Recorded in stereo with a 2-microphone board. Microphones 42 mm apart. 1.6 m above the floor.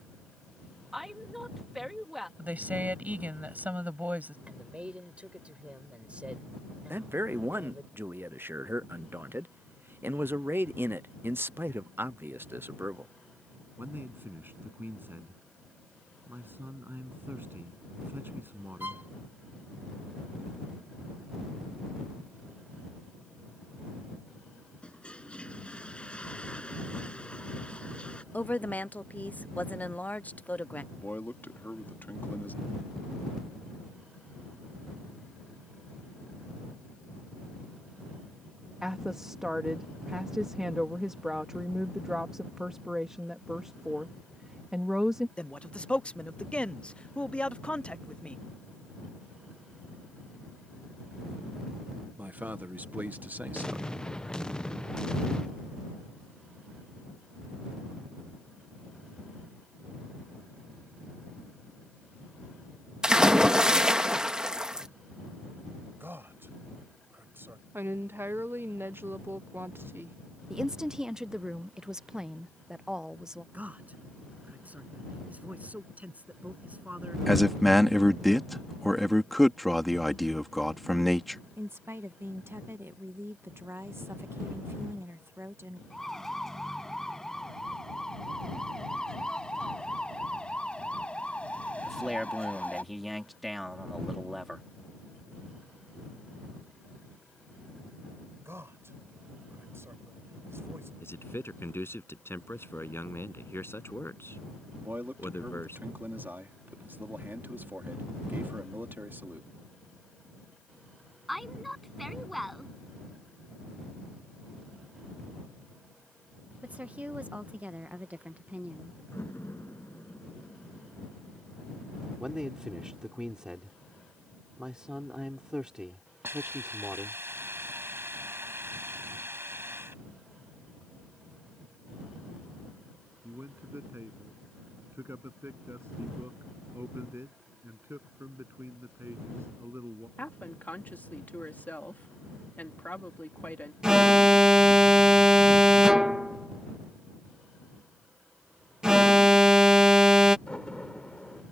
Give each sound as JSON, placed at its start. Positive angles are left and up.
{"t": 0.9, "sound": "a woman speaking", "side_deg": -5}
{"t": 2.4, "sound": "a woman speaking", "side_deg": -40}
{"t": 4.5, "sound": "a man speaking", "side_deg": -30}
{"t": 6.9, "sound": "a man speaking", "side_deg": -60}
{"t": 13.8, "sound": "a man speaking", "side_deg": -55}
{"t": 18.8, "sound": "a violin", "side_deg": -55}
{"t": 24.8, "sound": "a toilet flushing", "side_deg": 25}
{"t": 28.3, "sound": "a woman speaking", "side_deg": 40}
{"t": 30.9, "sound": "a man speaking", "side_deg": 50}
{"t": 38.8, "sound": "a woman speaking", "side_deg": -10}
{"t": 45.4, "sound": "a man speaking", "side_deg": 25}
{"t": 52.2, "sound": "a man speaking", "side_deg": -45}
{"t": 53.5, "sound": "an explosion", "side_deg": 20}
{"t": 63.0, "sound": "a splash", "side_deg": -20}
{"t": 66.0, "sound": "a man speaking", "side_deg": -60}
{"t": 67.7, "sound": "a woman speaking", "side_deg": -60}
{"t": 70.5, "sound": "a woman speaking", "side_deg": -15}
{"t": 73.5, "sound": "a man speaking", "side_deg": -40}
{"t": 77.3, "sound": "a man speaking", "side_deg": 0}
{"t": 81.6, "sound": "a woman speaking", "side_deg": -75}
{"t": 85.9, "sound": "a siren", "side_deg": 10}
{"t": 91.8, "sound": "a man speaking", "side_deg": 0}
{"t": 98.5, "sound": "a man speaking", "side_deg": -90}
{"t": 101.0, "sound": "a man speaking", "side_deg": 70}
{"t": 104.8, "sound": "a man speaking", "side_deg": -50}
{"t": 111.3, "sound": "a woman speaking", "side_deg": 0}
{"t": 116.6, "sound": "a woman speaking", "side_deg": -35}
{"t": 119.1, "sound": "a door slam", "side_deg": 70}
{"t": 122.2, "sound": "a man speaking", "side_deg": -15}
{"t": 126.2, "sound": "a hiss", "side_deg": -70}
{"t": 133.2, "sound": "a man speaking", "side_deg": -80}
{"t": 140.2, "sound": "a woman speaking", "side_deg": 40}
{"t": 143.8, "sound": "an alarm", "side_deg": -15}
{"t": 150.5, "sound": "a door slam", "side_deg": 25}